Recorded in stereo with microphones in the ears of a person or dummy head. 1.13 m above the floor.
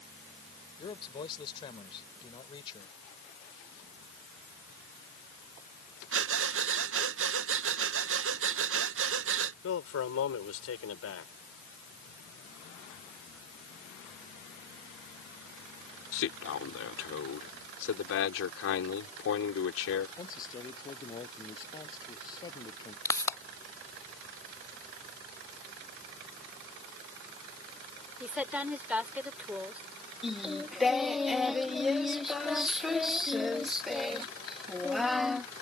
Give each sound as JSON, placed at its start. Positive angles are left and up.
{"t": 0.8, "sound": "a man speaking", "side_deg": 25}
{"t": 6.1, "sound": "breathing", "side_deg": -65}
{"t": 9.6, "sound": "a man speaking", "side_deg": 85}
{"t": 16.1, "sound": "a man speaking", "side_deg": 70}
{"t": 20.2, "sound": "a man speaking", "side_deg": 20}
{"t": 23.1, "sound": "a pop", "side_deg": 20}
{"t": 28.2, "sound": "a woman speaking", "side_deg": -5}
{"t": 30.2, "sound": "singing", "side_deg": -5}